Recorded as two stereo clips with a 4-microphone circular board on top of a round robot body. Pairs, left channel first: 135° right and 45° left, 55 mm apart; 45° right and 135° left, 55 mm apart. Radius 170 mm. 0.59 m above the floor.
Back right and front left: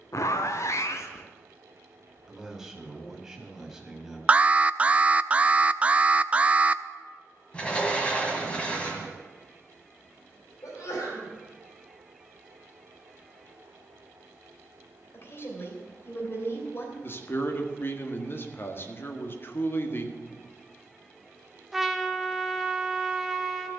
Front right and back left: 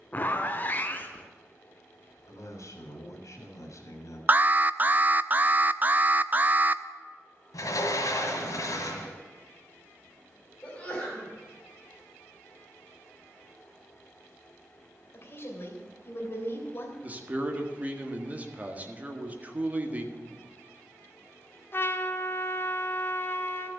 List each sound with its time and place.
0.1 s a zipper: 105° right, 0.6 m
2.3 s a man speaking: 40° right, 3 m
4.3 s an alarm: 95° left, 0.6 m
7.5 s a sliding door: 65° right, 1.6 m
10.6 s a sneeze: 115° right, 4.5 m
15.1 s a woman speaking: 90° right, 3 m
17.0 s a man speaking: 170° right, 1.7 m
21.7 s a trumpet: 40° right, 1.3 m